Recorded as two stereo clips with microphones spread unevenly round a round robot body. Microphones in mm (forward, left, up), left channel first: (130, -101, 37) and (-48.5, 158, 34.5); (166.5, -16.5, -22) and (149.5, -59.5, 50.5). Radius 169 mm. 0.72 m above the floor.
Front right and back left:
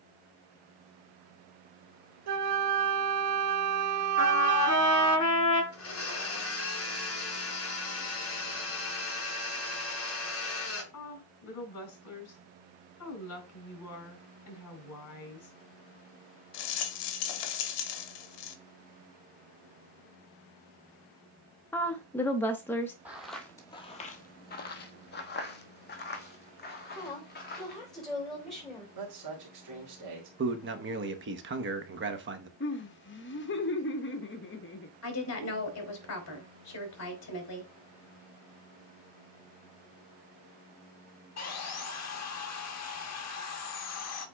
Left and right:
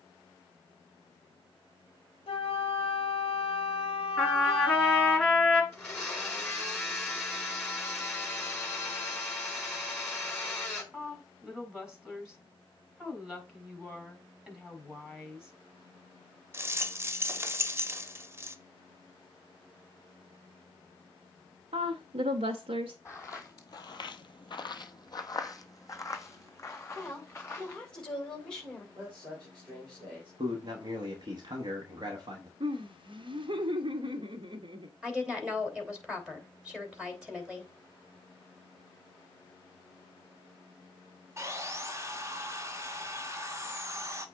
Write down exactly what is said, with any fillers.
Oh, little bustlers, how lucky you are and how wise. Ah, little bustlers. Oh, we'll have to do a little missionary. That's such extreme states. Food not merely appeased hunger and gratified them. I did not know it was proper, she replied timidly.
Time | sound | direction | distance
2.3 | a flute | 100° left | 0.6 m
4.2 | a trumpet | 20° right | 4 m
5.7 | a blender | 5° right | 4.5 m
10.9 | a woman speaking | 20° right | 3.5 m
16.5 | a rattle | 55° right | 1.0 m
21.7 | a woman speaking | 130° right | 0.5 m
23.1 | footsteps | 150° right | 0.9 m
26.9 | a woman speaking | 25° left | 3.5 m
28.9 | a man speaking | 155° left | 2.5 m
30.4 | a man speaking | 140° left | 1.0 m
32.6 | laughter | 45° right | 1.2 m
35.0 | a woman speaking | 15° right | 3 m
41.4 | sawing | 25° right | 1.4 m